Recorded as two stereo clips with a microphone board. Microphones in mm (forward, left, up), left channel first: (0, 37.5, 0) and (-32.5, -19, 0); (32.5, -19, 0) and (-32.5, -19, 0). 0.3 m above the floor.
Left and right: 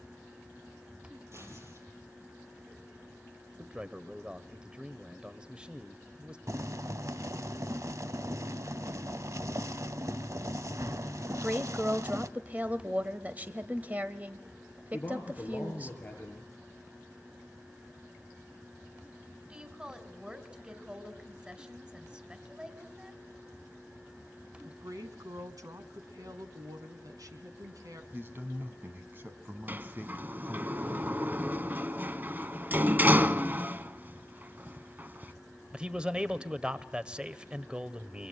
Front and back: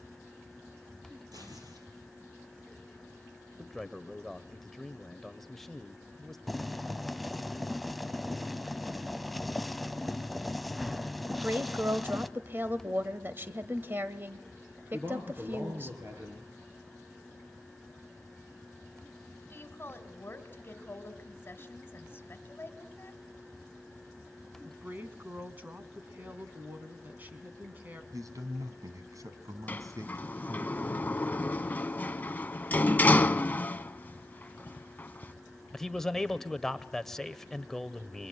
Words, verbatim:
The driver rode off into dreamland on his machine and was Brave girl dropped the pail of water that she had been carrying, picked up the fuse. Do you call it work to get hold of concessions and speculate with them? The brave girl dropped the pail of water that she had been carrying. He's done nothing except for my sake. But he was unable to adopt that safe and golden mean.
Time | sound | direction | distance
1.3 | tearing paper | 165° right | 5.5 m
3.6 | a man speaking | 80° right | 0.9 m
6.5 | boiling | 90° right | 0.6 m
11.3 | a woman speaking | 165° right | 1.1 m
14.9 | a man speaking | 135° left | 5.5 m
19.5 | a woman speaking | 50° right | 2.5 m
24.6 | a woman speaking | 120° right | 2.5 m
28.1 | a man speaking | 175° right | 3 m
29.7 | a sliding door | 60° right | 0.7 m
35.7 | a man speaking | 75° right | 0.9 m